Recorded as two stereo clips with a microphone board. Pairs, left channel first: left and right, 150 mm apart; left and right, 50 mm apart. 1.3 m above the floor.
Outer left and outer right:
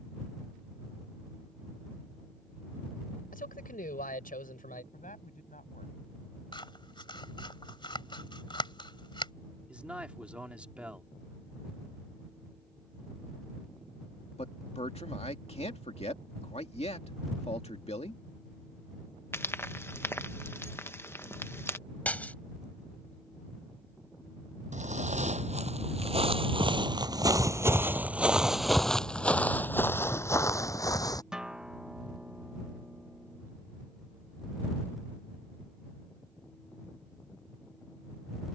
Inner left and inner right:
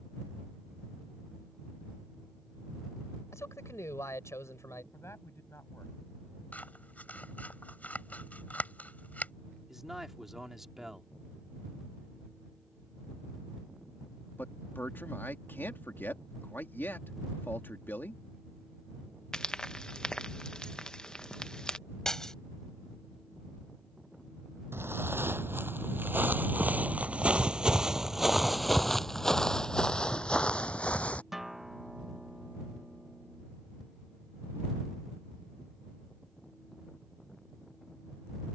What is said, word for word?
I took the canoe I had chosen for my... For that, we did not work. His knife was on his belt. But, Bertram, I can't forget, quite yet, faltered Billy.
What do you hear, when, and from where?
3.3 s a man speaking: 70° left (ahead or behind)
4.9 s a man speaking: 60° left (ahead or behind)
6.5 s scissors: 30° left (ahead or behind)
9.7 s a man speaking: 10° right (ahead or behind)
14.4 s a man speaking: 45° left (ahead or behind)
19.3 s frying: 15° left (ahead or behind)
22.1 s breaking glass: 10° left (ahead or behind)
24.7 s footsteps: 55° right (ahead or behind); by 31.2 s 25° left (ahead or behind)
31.3 s a guitar: 5° right (ahead or behind)